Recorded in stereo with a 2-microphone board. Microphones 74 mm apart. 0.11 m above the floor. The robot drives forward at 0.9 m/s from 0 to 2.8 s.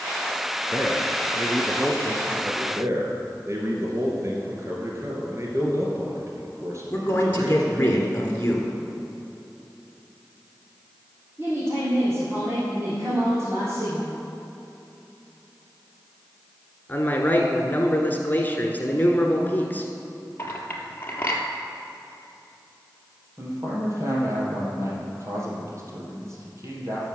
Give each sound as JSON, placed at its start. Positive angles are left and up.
{"t": 0.7, "sound": "a man speaking", "side_deg": -15, "distance_m": 1.3}
{"t": 2.8, "sound": "a man speaking", "side_deg": -45, "distance_m": 2.0}
{"t": 6.9, "sound": "a man speaking", "side_deg": 20, "distance_m": 1.8}
{"t": 11.4, "sound": "a woman speaking", "side_deg": -25, "distance_m": 4.5}
{"t": 16.9, "sound": "a man speaking", "side_deg": 25, "distance_m": 1.4}
{"t": 20.4, "sound": "a clink", "side_deg": 30, "distance_m": 1.5}
{"t": 23.4, "sound": "a man speaking", "side_deg": -40, "distance_m": 3.0}